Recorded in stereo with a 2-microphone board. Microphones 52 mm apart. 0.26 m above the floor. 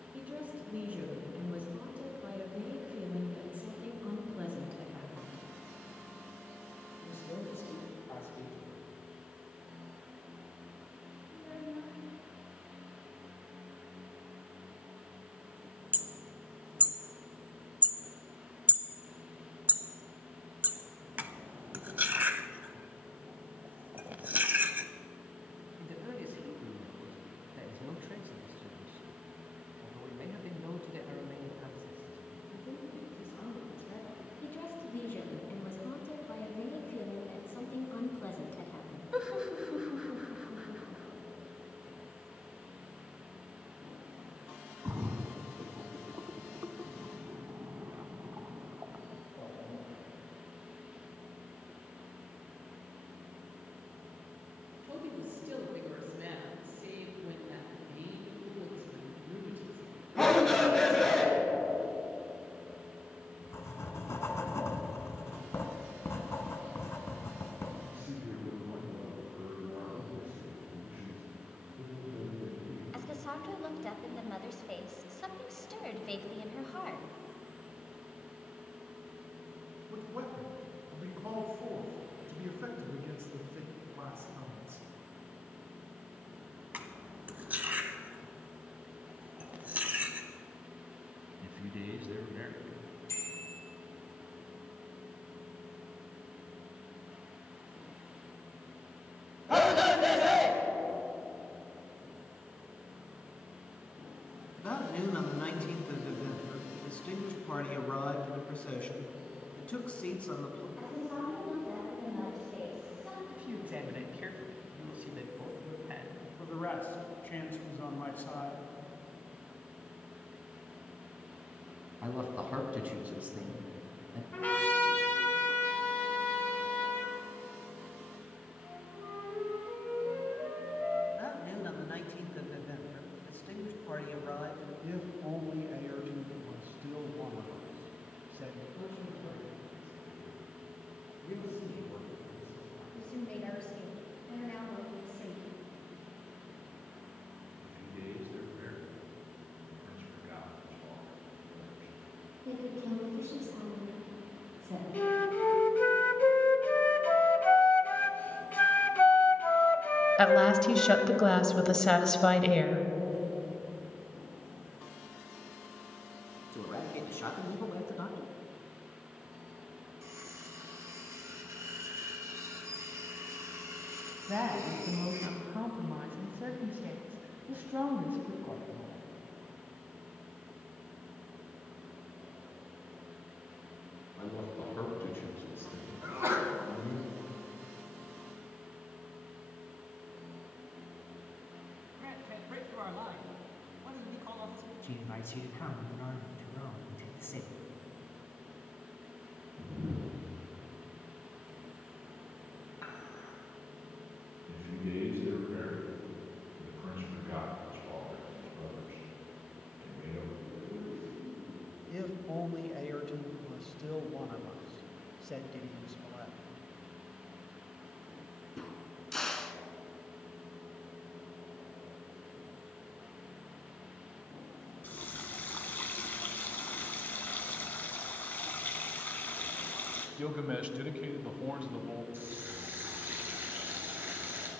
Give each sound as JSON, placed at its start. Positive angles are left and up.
{"t": 0.1, "sound": "a woman speaking", "side_deg": -30, "distance_m": 3.5}
{"t": 7.0, "sound": "a man speaking", "side_deg": 55, "distance_m": 6.0}
{"t": 11.3, "sound": "a child speaking", "side_deg": 10, "distance_m": 4.0}
{"t": 15.9, "sound": "hammering", "side_deg": -35, "distance_m": 0.8}
{"t": 21.2, "sound": "cutlery clinking", "side_deg": -35, "distance_m": 0.7}
{"t": 25.8, "sound": "a man speaking", "side_deg": -35, "distance_m": 1.5}
{"t": 32.5, "sound": "a woman speaking", "side_deg": 45, "distance_m": 5.5}
{"t": 34.4, "sound": "a woman speaking", "side_deg": 45, "distance_m": 2.5}
{"t": 39.1, "sound": "laughter", "side_deg": -15, "distance_m": 1.5}
{"t": 44.9, "sound": "a splash", "side_deg": -55, "distance_m": 0.7}
{"t": 49.3, "sound": "a man speaking", "side_deg": 35, "distance_m": 7.0}
{"t": 54.8, "sound": "a woman speaking", "side_deg": -40, "distance_m": 4.5}
{"t": 60.1, "sound": "a shout", "side_deg": 10, "distance_m": 4.5}
{"t": 62.7, "sound": "writing", "side_deg": 65, "distance_m": 1.9}
{"t": 67.8, "sound": "a man speaking", "side_deg": -40, "distance_m": 5.5}
{"t": 72.9, "sound": "a woman speaking", "side_deg": 10, "distance_m": 1.2}
{"t": 79.9, "sound": "a man speaking", "side_deg": -50, "distance_m": 3.0}
{"t": 86.7, "sound": "cutlery clinking", "side_deg": -35, "distance_m": 1.2}
{"t": 91.4, "sound": "a man speaking", "side_deg": -30, "distance_m": 1.6}
{"t": 93.1, "sound": "a bicycle bell", "side_deg": 85, "distance_m": 5.5}
{"t": 99.5, "sound": "a shout", "side_deg": 0, "distance_m": 1.2}
{"t": 104.6, "sound": "a man speaking", "side_deg": 30, "distance_m": 2.5}
{"t": 110.8, "sound": "a woman speaking", "side_deg": -10, "distance_m": 7.0}
{"t": 113.3, "sound": "a man speaking", "side_deg": -30, "distance_m": 2.0}
{"t": 116.4, "sound": "a man speaking", "side_deg": 40, "distance_m": 2.5}
{"t": 122.0, "sound": "a man speaking", "side_deg": -30, "distance_m": 2.0}
{"t": 124.3, "sound": "a trumpet", "side_deg": 35, "distance_m": 6.0}
{"t": 128.6, "sound": "a flute", "side_deg": -80, "distance_m": 6.0}
{"t": 131.1, "sound": "a man speaking", "side_deg": 40, "distance_m": 1.8}
{"t": 134.8, "sound": "a man speaking", "side_deg": -40, "distance_m": 1.4}
{"t": 138.8, "sound": "a man speaking", "side_deg": 60, "distance_m": 5.0}
{"t": 142.9, "sound": "a woman speaking", "side_deg": 20, "distance_m": 5.5}
{"t": 147.6, "sound": "a man speaking", "side_deg": -45, "distance_m": 3.5}
{"t": 152.4, "sound": "a woman speaking", "side_deg": -75, "distance_m": 7.0}
{"t": 154.9, "sound": "a flute", "side_deg": 35, "distance_m": 0.9}
{"t": 160.2, "sound": "a woman speaking", "side_deg": 15, "distance_m": 1.2}
{"t": 166.5, "sound": "a man speaking", "side_deg": 55, "distance_m": 2.0}
{"t": 170.0, "sound": "cutlery clinking", "side_deg": -75, "distance_m": 2.5}
{"t": 174.3, "sound": "a woman speaking", "side_deg": -40, "distance_m": 1.4}
{"t": 178.4, "sound": "a man speaking", "side_deg": 50, "distance_m": 2.5}
{"t": 184.2, "sound": "a man speaking", "side_deg": 50, "distance_m": 3.5}
{"t": 186.0, "sound": "a sneeze", "side_deg": -55, "distance_m": 3.0}
{"t": 192.0, "sound": "a man speaking", "side_deg": -50, "distance_m": 1.6}
{"t": 194.8, "sound": "a man speaking", "side_deg": 50, "distance_m": 2.0}
{"t": 199.6, "sound": "a whoosh", "side_deg": -55, "distance_m": 1.4}
{"t": 202.8, "sound": "dishes clattering", "side_deg": 80, "distance_m": 5.5}
{"t": 204.5, "sound": "a man speaking", "side_deg": -55, "distance_m": 6.5}
{"t": 210.4, "sound": "a man speaking", "side_deg": -65, "distance_m": 7.0}
{"t": 211.9, "sound": "a man speaking", "side_deg": 10, "distance_m": 1.0}
{"t": 218.6, "sound": "a crack", "side_deg": 10, "distance_m": 1.2}
{"t": 224.8, "sound": "a running tap", "side_deg": 35, "distance_m": 1.5}
{"t": 230.2, "sound": "a man speaking", "side_deg": -25, "distance_m": 1.1}
{"t": 232.1, "sound": "a running tap", "side_deg": -45, "distance_m": 3.0}